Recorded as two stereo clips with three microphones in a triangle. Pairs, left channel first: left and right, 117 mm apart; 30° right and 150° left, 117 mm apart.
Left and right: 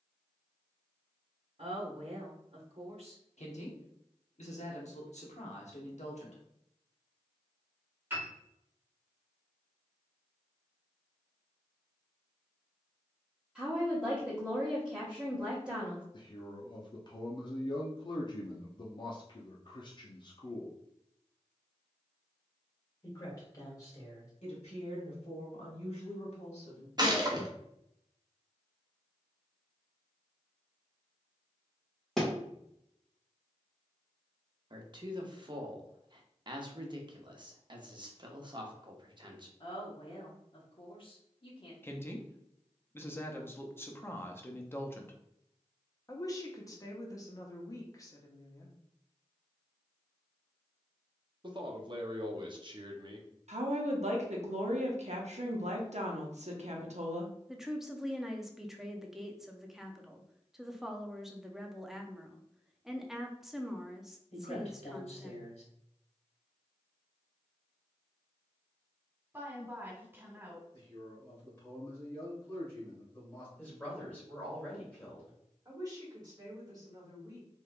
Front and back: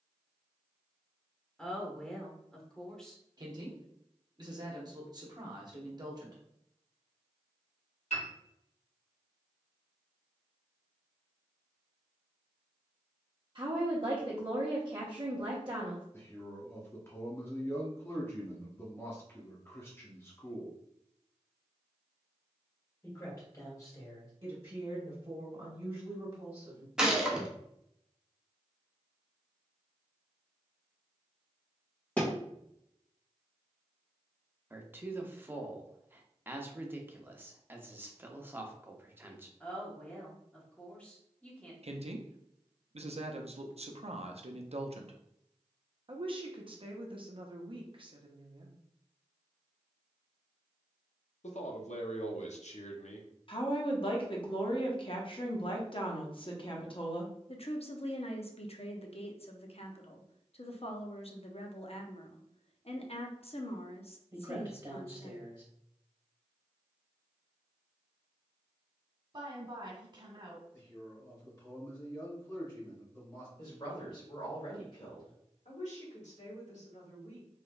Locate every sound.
1.6 s a woman speaking: 115° right, 0.9 m
3.4 s a woman speaking: 100° left, 0.9 m
8.1 s a piano: 15° right, 1.7 m
13.6 s a woman speaking: 170° right, 0.8 m
16.1 s a man speaking: 40° left, 0.5 m
23.0 s a man speaking: 30° left, 1.6 m
24.4 s a woman speaking: 100° left, 1.3 m
27.0 s a gunshot: 130° right, 0.7 m
32.2 s a thud: 15° left, 0.9 m
34.7 s a man speaking: 135° right, 0.6 m
39.6 s a woman speaking: 50° left, 1.2 m
41.8 s a woman speaking: 155° left, 0.5 m
46.1 s a woman speaking: 140° left, 0.7 m
51.4 s a man speaking: 40° right, 0.7 m
53.5 s a woman speaking: 75° right, 0.8 m
57.5 s a woman speaking: straight ahead, 0.6 m
64.3 s a man speaking: 90° left, 1.4 m
69.3 s a woman speaking: 160° right, 1.4 m
70.7 s a man speaking: 20° left, 1.4 m
73.6 s a woman speaking: 15° left, 1.9 m
75.7 s a woman speaking: 30° right, 1.7 m